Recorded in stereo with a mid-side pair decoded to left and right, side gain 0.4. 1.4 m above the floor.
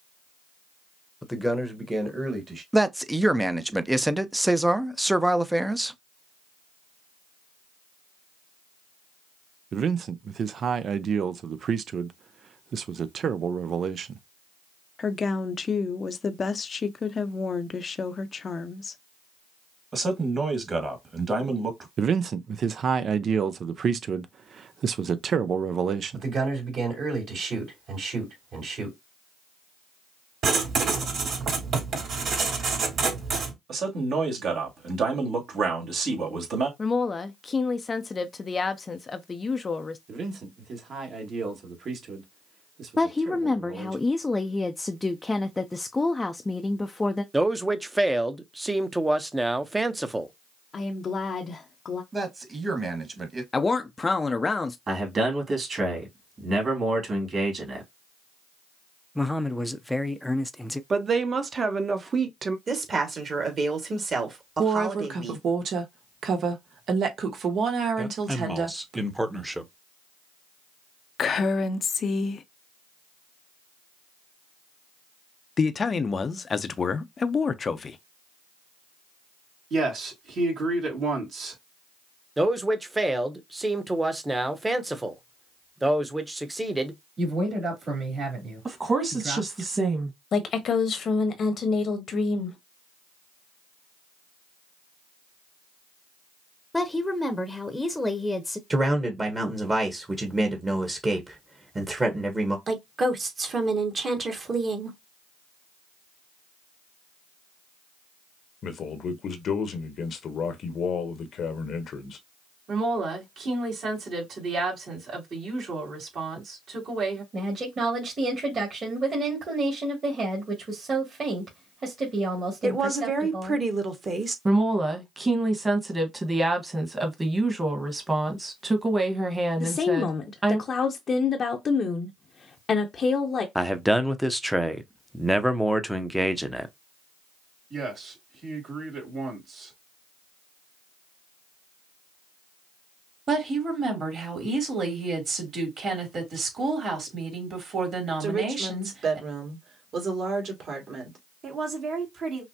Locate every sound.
1.2 s a man speaking: 15° left, 0.9 m; by 2.6 s 35° right, 1.6 m
2.7 s a man speaking: 10° right, 0.6 m
9.7 s a man speaking: 60° right, 0.6 m
15.0 s a woman speaking: 40° left, 0.7 m
19.9 s a man speaking: 40° right, 1.8 m
22.0 s a man speaking: 55° right, 0.6 m
26.1 s a man speaking: 65° right, 3 m
30.4 s writing: 65° right, 3 m
33.7 s a man speaking: 70° right, 2 m
36.8 s a woman speaking: 35° left, 0.5 m
40.1 s a man speaking: 60° right, 1.8 m
43.0 s a woman speaking: 20° left, 0.5 m
47.3 s a man speaking: 15° right, 0.8 m
50.7 s a woman speaking: 50° left, 0.7 m
52.1 s a man speaking: 35° right, 1.7 m
53.5 s a man speaking: 30° left, 0.6 m
54.9 s a man speaking: 45° right, 2.5 m
59.1 s a man speaking: 5° left, 0.6 m
60.9 s a woman speaking: 40° right, 1.0 m
62.7 s a woman speaking: 50° right, 1.9 m
64.6 s a woman speaking: 65° right, 1.1 m
68.0 s a man speaking: 10° right, 0.9 m
71.2 s a woman speaking: 55° left, 0.7 m
75.6 s a man speaking: 40° left, 0.7 m
79.7 s a man speaking: 70° right, 2.5 m
82.4 s a man speaking: 15° right, 1.0 m
87.2 s a man speaking: 50° right, 3 m
88.7 s a woman speaking: 30° right, 1.7 m
90.3 s a woman speaking: 60° left, 1.2 m
96.7 s a woman speaking: 10° left, 0.9 m
98.7 s a man speaking: 25° right, 1.2 m
102.7 s a woman speaking: 45° right, 1.4 m
108.6 s a man speaking: 65° left, 1.0 m
112.7 s a woman speaking: 65° right, 3 m
117.3 s a woman speaking: 50° right, 2 m
122.6 s a woman speaking: 40° right, 1.4 m
124.5 s a woman speaking: 20° right, 1.4 m
129.6 s a woman speaking: 50° left, 0.8 m
133.6 s a man speaking: 5° right, 0.7 m
137.7 s a man speaking: 55° right, 3 m
143.3 s a woman speaking: 55° right, 3 m
148.2 s a woman speaking: 60° right, 2 m
151.4 s a woman speaking: 70° right, 3 m